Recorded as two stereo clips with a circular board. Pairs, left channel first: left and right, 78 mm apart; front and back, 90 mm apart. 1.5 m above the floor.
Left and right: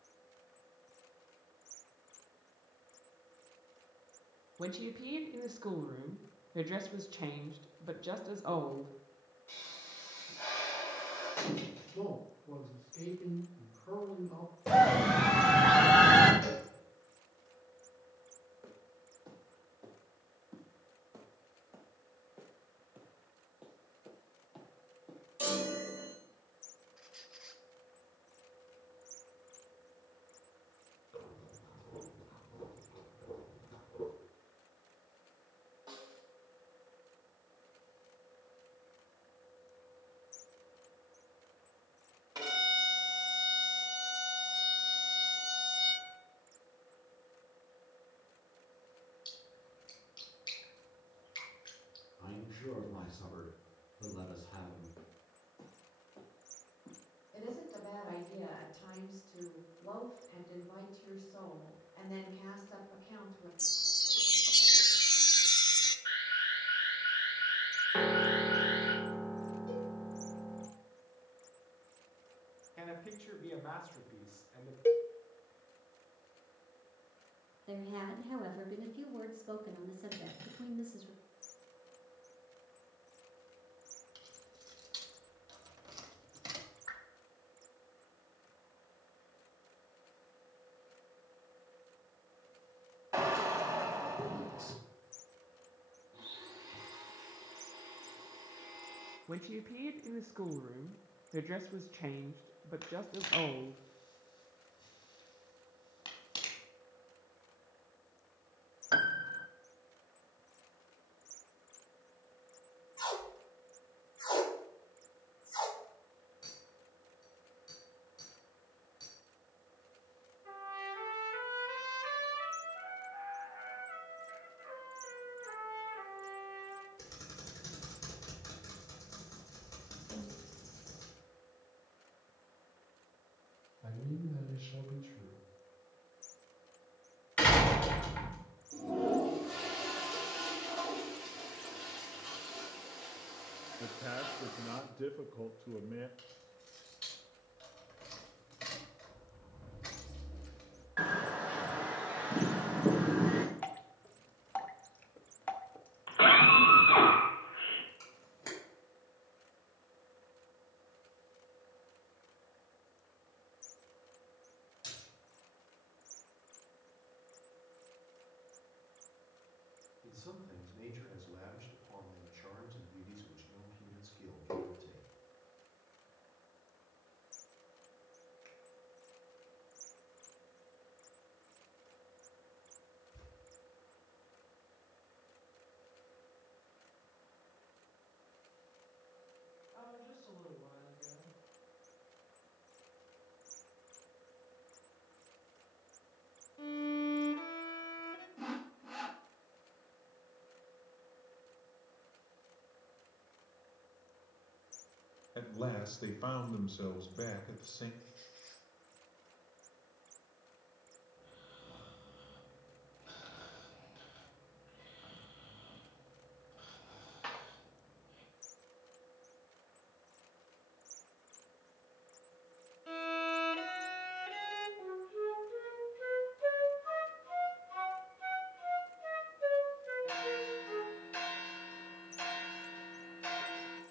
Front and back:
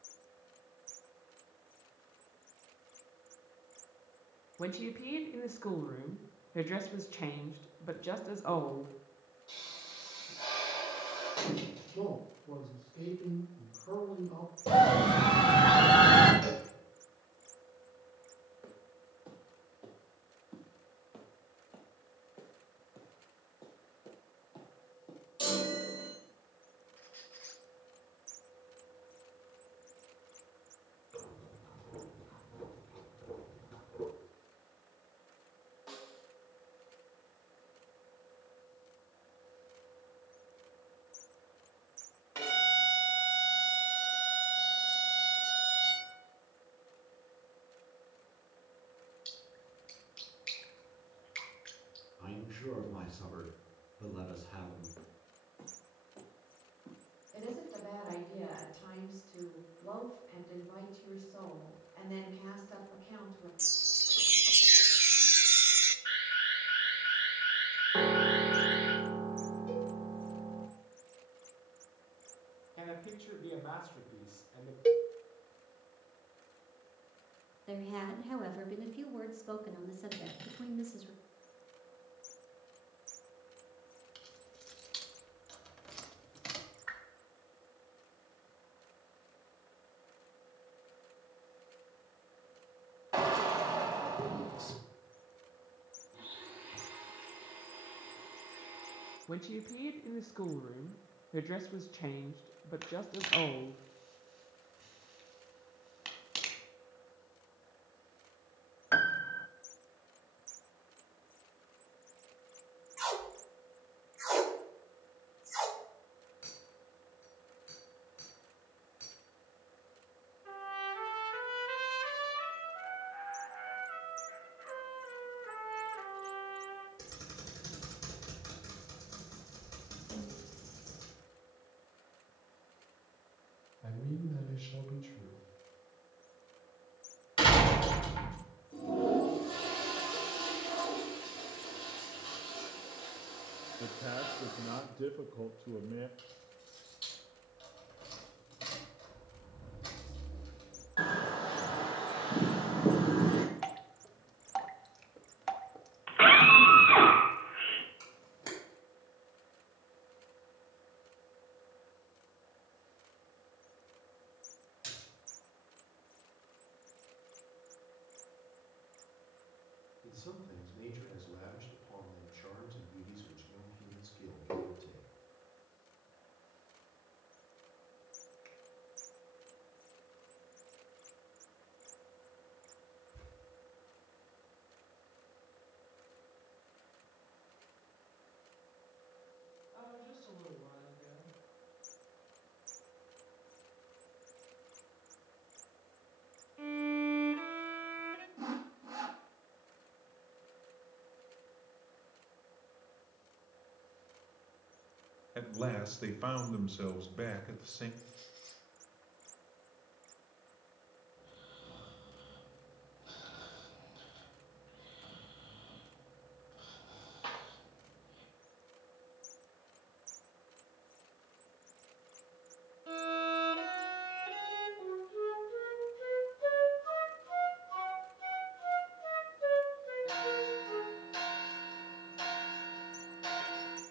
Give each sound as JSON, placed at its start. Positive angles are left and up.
{"t": 4.6, "sound": "a woman speaking", "azimuth_deg": -60, "distance_m": 1.0}
{"t": 9.5, "sound": "a pop", "azimuth_deg": 30, "distance_m": 4.0}
{"t": 11.9, "sound": "a man speaking", "azimuth_deg": 30, "distance_m": 4.5}
{"t": 14.7, "sound": "a scream", "azimuth_deg": 5, "distance_m": 3.0}
{"t": 16.4, "sound": "a cowbell", "azimuth_deg": 35, "distance_m": 3.5}
{"t": 18.6, "sound": "footsteps", "azimuth_deg": -115, "distance_m": 3.0}
{"t": 25.4, "sound": "a chime", "azimuth_deg": -25, "distance_m": 3.5}
{"t": 27.0, "sound": "a squeak", "azimuth_deg": -20, "distance_m": 0.9}
{"t": 31.1, "sound": "breathing", "azimuth_deg": 80, "distance_m": 5.5}
{"t": 35.9, "sound": "a snare drum", "azimuth_deg": -90, "distance_m": 1.8}
{"t": 42.4, "sound": "a violin", "azimuth_deg": -55, "distance_m": 4.5}
{"t": 49.2, "sound": "a splash", "azimuth_deg": 75, "distance_m": 6.0}
{"t": 52.2, "sound": "a man speaking", "azimuth_deg": 80, "distance_m": 4.5}
{"t": 55.0, "sound": "footsteps", "azimuth_deg": 70, "distance_m": 3.5}
{"t": 57.3, "sound": "a woman speaking", "azimuth_deg": 50, "distance_m": 6.0}
{"t": 63.6, "sound": "a chime", "azimuth_deg": 115, "distance_m": 0.5}
{"t": 66.0, "sound": "an alarm", "azimuth_deg": 50, "distance_m": 6.0}
{"t": 67.9, "sound": "a piano", "azimuth_deg": -170, "distance_m": 1.0}
{"t": 69.7, "sound": "a cowbell", "azimuth_deg": 75, "distance_m": 4.5}
{"t": 72.8, "sound": "a man speaking", "azimuth_deg": 10, "distance_m": 3.0}
{"t": 74.8, "sound": "a cowbell", "azimuth_deg": 65, "distance_m": 0.5}
{"t": 77.7, "sound": "a woman speaking", "azimuth_deg": -95, "distance_m": 2.0}
{"t": 80.1, "sound": "cutlery clinking", "azimuth_deg": -70, "distance_m": 1.0}
{"t": 84.2, "sound": "keys jangling", "azimuth_deg": -80, "distance_m": 1.4}
{"t": 86.9, "sound": "a whoosh", "azimuth_deg": 75, "distance_m": 2.5}
{"t": 93.1, "sound": "a drill", "azimuth_deg": -130, "distance_m": 2.0}
{"t": 96.1, "sound": "a blender", "azimuth_deg": -110, "distance_m": 1.5}
{"t": 99.3, "sound": "a woman speaking", "azimuth_deg": -40, "distance_m": 0.6}
{"t": 102.8, "sound": "a pop", "azimuth_deg": 85, "distance_m": 2.5}
{"t": 108.9, "sound": "a piano", "azimuth_deg": -65, "distance_m": 0.6}
{"t": 113.0, "sound": "tape being pulled", "azimuth_deg": 95, "distance_m": 1.5}
{"t": 116.4, "sound": "a clink", "azimuth_deg": 65, "distance_m": 4.5}
{"t": 120.5, "sound": "a trumpet", "azimuth_deg": -85, "distance_m": 3.0}
{"t": 127.0, "sound": "typing on a keyboard", "azimuth_deg": 45, "distance_m": 3.0}
{"t": 130.1, "sound": "a snare drum", "azimuth_deg": 25, "distance_m": 2.5}
{"t": 133.8, "sound": "a man speaking", "azimuth_deg": -85, "distance_m": 3.5}
{"t": 137.4, "sound": "a door slam", "azimuth_deg": 20, "distance_m": 4.5}
{"t": 138.7, "sound": "a toilet flushing", "azimuth_deg": 0, "distance_m": 3.0}
{"t": 143.8, "sound": "a man speaking", "azimuth_deg": -150, "distance_m": 0.6}
{"t": 146.2, "sound": "keys jangling", "azimuth_deg": 10, "distance_m": 4.5}
{"t": 151.0, "sound": "a bird", "azimuth_deg": -15, "distance_m": 2.5}
{"t": 153.6, "sound": "dripping", "azimuth_deg": 80, "distance_m": 0.9}
{"t": 156.1, "sound": "a scream", "azimuth_deg": 75, "distance_m": 2.0}
{"t": 158.0, "sound": "a camera shutter", "azimuth_deg": 45, "distance_m": 3.5}
{"t": 164.8, "sound": "a splash", "azimuth_deg": 75, "distance_m": 5.5}
{"t": 170.0, "sound": "a man speaking", "azimuth_deg": -45, "distance_m": 3.5}
{"t": 174.5, "sound": "tapping", "azimuth_deg": 65, "distance_m": 1.9}
{"t": 178.4, "sound": "a finger snap", "azimuth_deg": -120, "distance_m": 1.9}
{"t": 183.1, "sound": "tearing paper", "azimuth_deg": 55, "distance_m": 4.0}
{"t": 189.7, "sound": "a woman speaking", "azimuth_deg": 30, "distance_m": 6.0}
{"t": 196.6, "sound": "a violin", "azimuth_deg": 110, "distance_m": 0.7}
{"t": 198.4, "sound": "sawing", "azimuth_deg": 180, "distance_m": 0.6}
{"t": 205.3, "sound": "a man speaking", "azimuth_deg": 100, "distance_m": 1.5}
{"t": 208.0, "sound": "a squeak", "azimuth_deg": -15, "distance_m": 3.0}
{"t": 211.2, "sound": "snoring", "azimuth_deg": 20, "distance_m": 2.5}
{"t": 217.2, "sound": "a clap", "azimuth_deg": 10, "distance_m": 2.5}
{"t": 222.9, "sound": "a violin", "azimuth_deg": 175, "distance_m": 1.2}
{"t": 224.8, "sound": "a flute", "azimuth_deg": -20, "distance_m": 2.5}
{"t": 230.1, "sound": "a bell", "azimuth_deg": 20, "distance_m": 2.5}